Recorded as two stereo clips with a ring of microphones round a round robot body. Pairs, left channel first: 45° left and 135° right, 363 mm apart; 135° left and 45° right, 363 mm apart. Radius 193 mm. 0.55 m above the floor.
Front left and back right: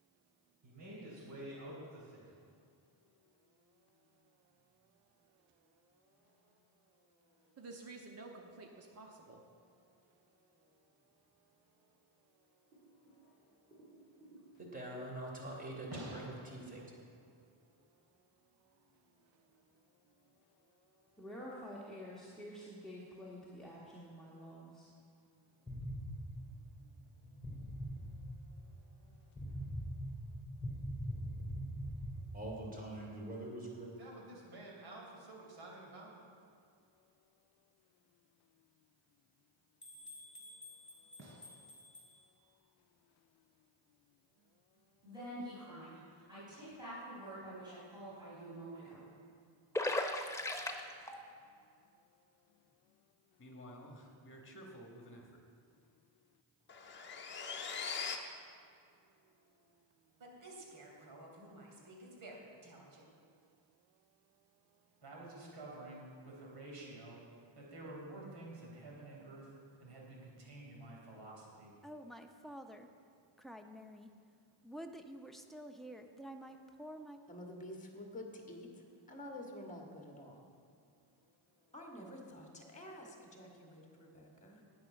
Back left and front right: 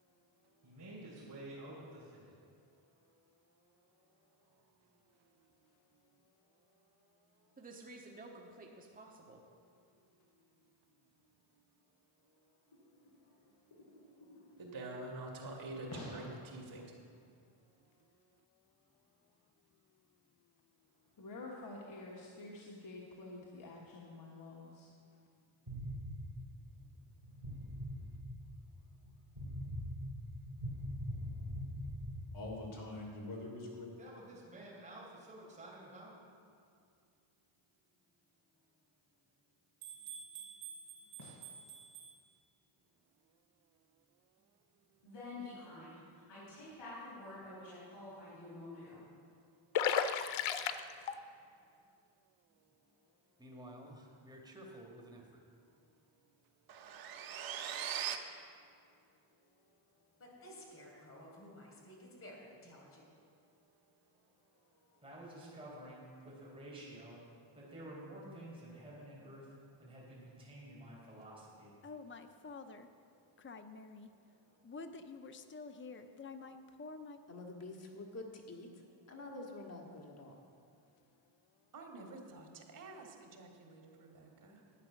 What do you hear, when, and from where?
0.6 s a man speaking: 90° right, 2.5 m
7.6 s a woman speaking: 105° right, 1.1 m
12.7 s boiling: 140° left, 5.5 m
14.6 s a man speaking: 70° right, 2.5 m
15.9 s a gunshot: straight behind, 3.5 m
21.2 s a woman speaking: 135° left, 1.5 m
25.7 s an explosion: 50° right, 2.5 m
32.3 s a man speaking: 160° left, 3 m
34.0 s a man speaking: 115° right, 3 m
39.8 s a bell: 45° right, 2.5 m
41.2 s a gunshot: 165° left, 2.5 m
45.0 s a woman speaking: 145° left, 4.5 m
49.8 s a splash: 130° left, 0.6 m
53.4 s a man speaking: 25° left, 1.4 m
56.7 s sawing: 15° right, 0.9 m
60.2 s a woman speaking: 170° right, 3 m
65.0 s a man speaking: 120° right, 4 m
71.8 s a woman speaking: 135° left, 0.7 m
77.3 s a woman speaking: 105° left, 1.6 m
81.7 s a woman speaking: 25° right, 1.8 m